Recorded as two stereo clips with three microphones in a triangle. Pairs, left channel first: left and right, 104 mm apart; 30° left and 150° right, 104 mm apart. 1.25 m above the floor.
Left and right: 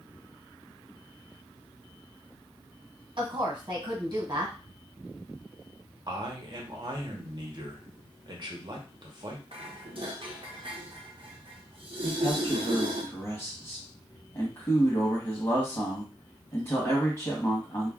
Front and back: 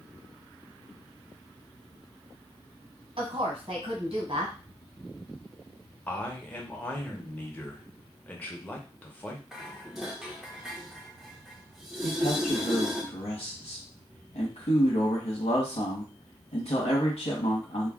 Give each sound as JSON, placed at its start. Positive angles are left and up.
{"t": 3.2, "sound": "a woman speaking", "azimuth_deg": -130, "distance_m": 1.2}
{"t": 6.1, "sound": "a man speaking", "azimuth_deg": -45, "distance_m": 0.8}
{"t": 9.5, "sound": "dishes clattering", "azimuth_deg": -65, "distance_m": 0.6}
{"t": 12.0, "sound": "a man speaking", "azimuth_deg": 30, "distance_m": 1.0}